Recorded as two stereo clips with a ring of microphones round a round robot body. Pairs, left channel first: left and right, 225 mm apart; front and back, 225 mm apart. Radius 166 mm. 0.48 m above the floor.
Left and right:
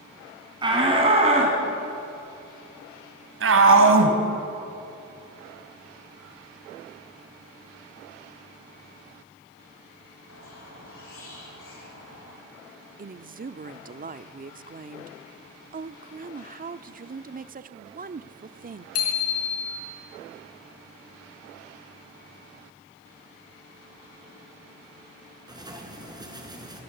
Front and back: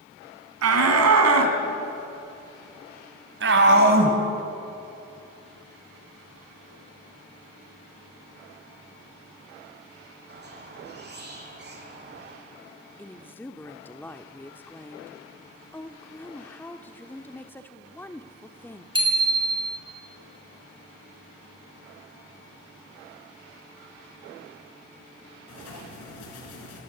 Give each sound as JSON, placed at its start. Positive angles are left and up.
{"t": 0.6, "sound": "a shout", "azimuth_deg": -165, "distance_m": 4.0}
{"t": 10.3, "sound": "a squeak", "azimuth_deg": 140, "distance_m": 4.5}
{"t": 13.0, "sound": "a woman speaking", "azimuth_deg": -75, "distance_m": 1.0}
{"t": 18.9, "sound": "a bicycle bell", "azimuth_deg": 110, "distance_m": 4.5}
{"t": 25.5, "sound": "writing", "azimuth_deg": -20, "distance_m": 5.0}